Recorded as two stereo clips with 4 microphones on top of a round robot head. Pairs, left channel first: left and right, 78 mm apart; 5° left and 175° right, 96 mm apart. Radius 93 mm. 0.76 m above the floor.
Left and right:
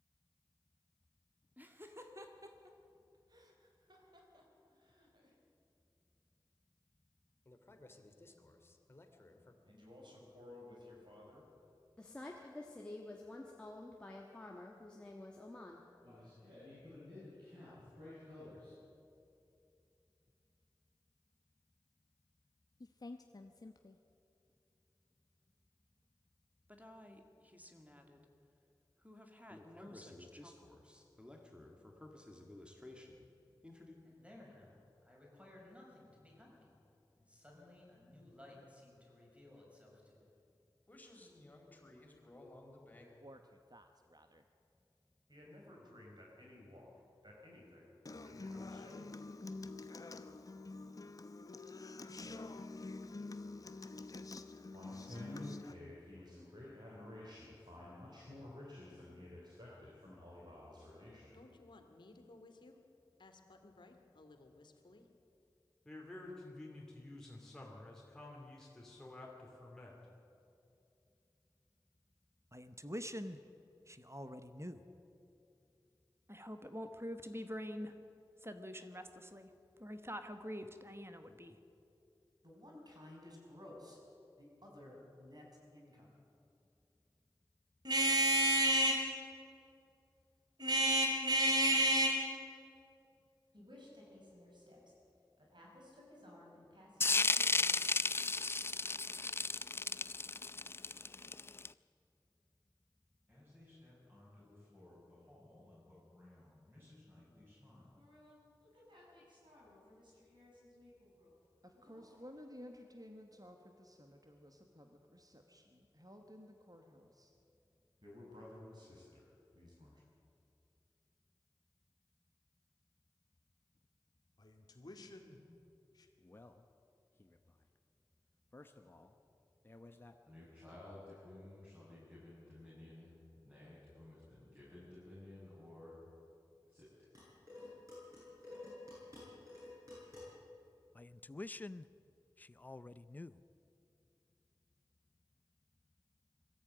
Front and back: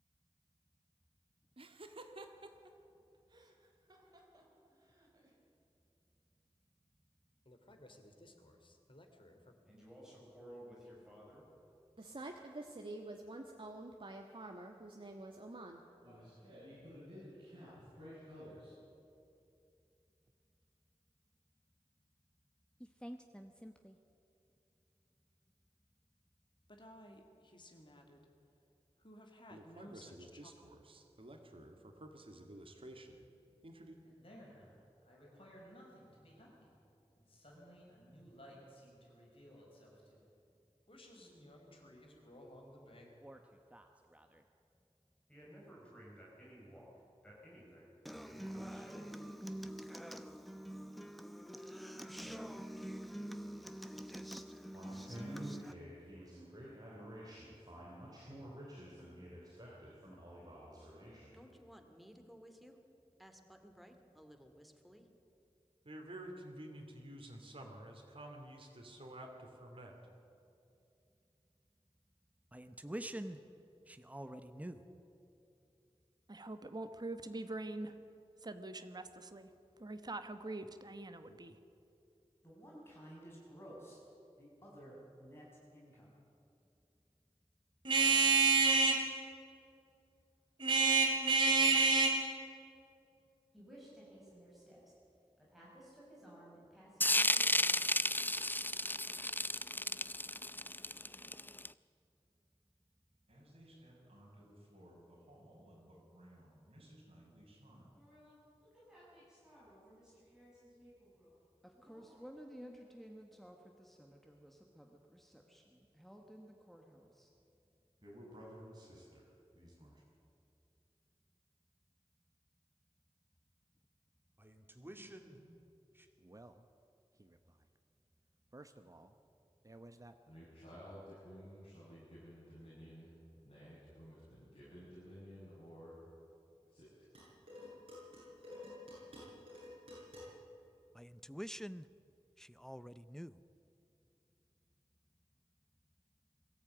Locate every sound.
1.6 s laughter: 160° right, 1.5 m; by 5.4 s 115° right, 4 m
7.5 s a man speaking: 30° left, 2.5 m
9.7 s a man speaking: 90° right, 5.5 m
12.0 s a woman speaking: 165° left, 1.3 m
16.0 s a man speaking: 125° right, 10 m
22.8 s a woman speaking: 85° left, 1.0 m
26.7 s a woman speaking: 25° right, 2.5 m
29.5 s a man speaking: 170° right, 2 m
34.0 s a man speaking: 20° right, 6 m
40.9 s a man speaking: 20° left, 4.5 m
43.2 s a man speaking: 100° right, 0.8 m
45.3 s a man speaking: 75° right, 6 m
48.0 s a guitar: 95° left, 1.1 m
54.7 s a man speaking: 120° right, 3.5 m
61.3 s a woman speaking: 95° left, 2 m
65.8 s a man speaking: 170° left, 2.5 m
72.5 s a man speaking: 105° right, 0.9 m
76.3 s a woman speaking: 140° right, 1.1 m
82.4 s a man speaking: 60° right, 5.5 m
87.8 s a car horn: 130° right, 2 m
93.5 s a woman speaking: 85° right, 6.5 m
97.0 s frying: 60° left, 0.5 m
103.3 s a man speaking: 155° right, 7 m
108.0 s a woman speaking: 90° right, 7.5 m
111.6 s a woman speaking: 80° right, 1.4 m
118.0 s a man speaking: 125° right, 6 m
124.4 s a man speaking: 120° left, 2 m
126.2 s a man speaking: 140° left, 0.9 m
130.3 s a man speaking: 25° right, 6 m
137.2 s dishes clattering: 145° right, 9.5 m
140.9 s a man speaking: 80° left, 0.6 m